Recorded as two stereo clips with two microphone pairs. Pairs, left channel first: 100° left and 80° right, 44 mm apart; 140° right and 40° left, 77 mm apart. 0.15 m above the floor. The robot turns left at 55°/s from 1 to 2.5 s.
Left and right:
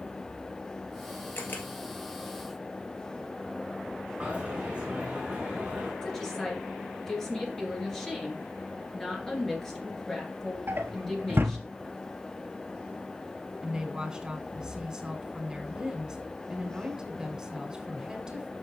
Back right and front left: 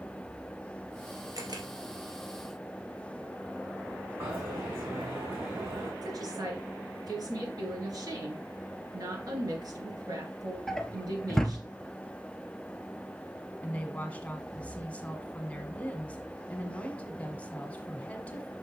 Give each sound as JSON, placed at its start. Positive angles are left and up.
{"t": 1.4, "sound": "a camera shutter", "azimuth_deg": 75, "distance_m": 1.9}
{"t": 4.2, "sound": "a dropped coin", "azimuth_deg": -20, "distance_m": 3.0}
{"t": 6.0, "sound": "a woman speaking", "azimuth_deg": 20, "distance_m": 3.0}
{"t": 10.7, "sound": "a drawer", "azimuth_deg": -55, "distance_m": 0.8}
{"t": 13.6, "sound": "a woman speaking", "azimuth_deg": -115, "distance_m": 1.1}